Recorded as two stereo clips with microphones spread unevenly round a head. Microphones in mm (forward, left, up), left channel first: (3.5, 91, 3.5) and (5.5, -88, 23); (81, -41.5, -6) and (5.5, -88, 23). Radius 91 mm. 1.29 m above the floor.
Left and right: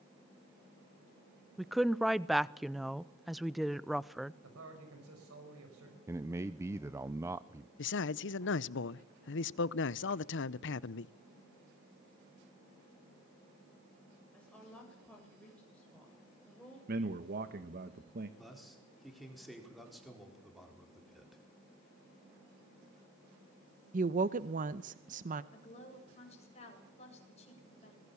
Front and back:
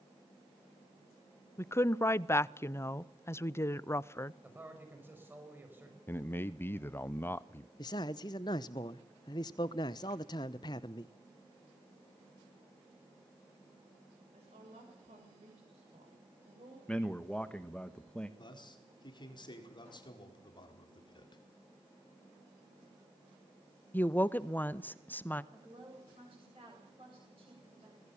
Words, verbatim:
We couldn't ride back, you know, as we did at Rufford. Authority consists solely of certain... And it may be that I'll not be... Besides, he's a nice boy, and he spoke nice all the time to Pap and me. Men were walking about the plain. Thus, he came safe without stumble to the bottom of the pit. He awoke at once, smiled. A glow of conscious valor flushed the cheek of the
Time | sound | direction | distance
1.6 | a woman speaking | 5° left | 0.6 m
4.4 | a man speaking | 80° right | 5.5 m
6.1 | a man speaking | 10° right | 0.6 m
7.8 | a man speaking | 80° left | 0.7 m
14.3 | a woman speaking | 175° left | 7 m
16.9 | a man speaking | 50° right | 1.3 m
18.4 | a man speaking | straight ahead | 4.5 m
23.9 | a woman speaking | 40° right | 0.8 m
25.5 | a woman speaking | 150° left | 7.5 m